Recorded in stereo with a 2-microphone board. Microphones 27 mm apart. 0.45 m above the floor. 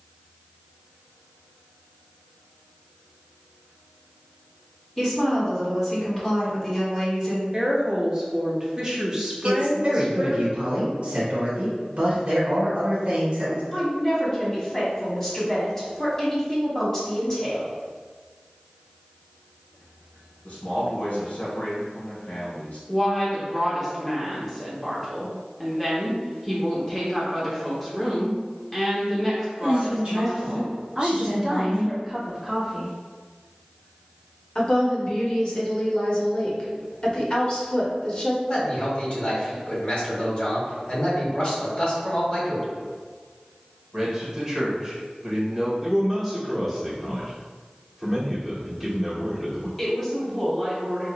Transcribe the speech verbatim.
He smiled a little as he complied with the young lady's in Air holes formed, fissures "It's spread and very good of spread." you, Polly," said Dorothy, "but there are other things and" "I never can be thankful, Mister Bennet, for anything about the entail." The small boys are separated from their families. "Why, the broadest man," said Bartle, "and then he won't take up other folks' room, and the next broadest This was dreadful. I should have gone in for a cup of coffee. Above in beauteous Italy lies a lake, at the Alps' foot that sheds Let me help thee to thy feet, good Master Littlejohn, and let me brush the dust from off thy coat." Registered to church, but in no They will massacre us, they cried, for many of them had given their word at the It was the wool I ordered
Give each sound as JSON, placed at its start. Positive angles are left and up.
{"t": 5.0, "sound": "a woman speaking", "side_deg": 5, "distance_m": 1.5}
{"t": 7.5, "sound": "a woman speaking", "side_deg": -30, "distance_m": 0.8}
{"t": 9.4, "sound": "a man speaking", "side_deg": -50, "distance_m": 1.3}
{"t": 13.7, "sound": "a woman speaking", "side_deg": 20, "distance_m": 1.4}
{"t": 20.4, "sound": "a man speaking", "side_deg": 50, "distance_m": 1.3}
{"t": 22.9, "sound": "a woman speaking", "side_deg": 5, "distance_m": 0.9}
{"t": 29.6, "sound": "a woman speaking", "side_deg": -45, "distance_m": 1.6}
{"t": 30.9, "sound": "a woman speaking", "side_deg": -15, "distance_m": 1.4}
{"t": 34.5, "sound": "a woman speaking", "side_deg": 30, "distance_m": 1.2}
{"t": 38.5, "sound": "a man speaking", "side_deg": 35, "distance_m": 1.7}
{"t": 43.9, "sound": "a man speaking", "side_deg": -20, "distance_m": 1.3}
{"t": 45.8, "sound": "a man speaking", "side_deg": -5, "distance_m": 1.1}
{"t": 49.8, "sound": "a woman speaking", "side_deg": 5, "distance_m": 1.2}